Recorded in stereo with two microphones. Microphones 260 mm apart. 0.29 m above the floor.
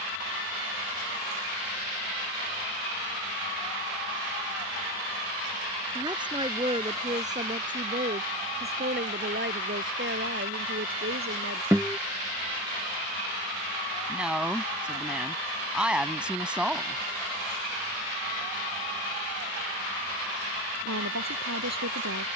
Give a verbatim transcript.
Perhaps my world appears somewhat too bold, scorning the delight of those fair eyes into its gazing mud. No, said the man. I haven't seen a soul. Barnabas is powder with the dog.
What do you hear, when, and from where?
6.0 s a woman speaking: 15° right (ahead or behind); by 11.6 s 55° right (ahead or behind)
11.7 s a guitar: 5° right (ahead or behind)
14.1 s a man speaking: 5° right (ahead or behind)
20.9 s a woman speaking: 70° right (ahead or behind)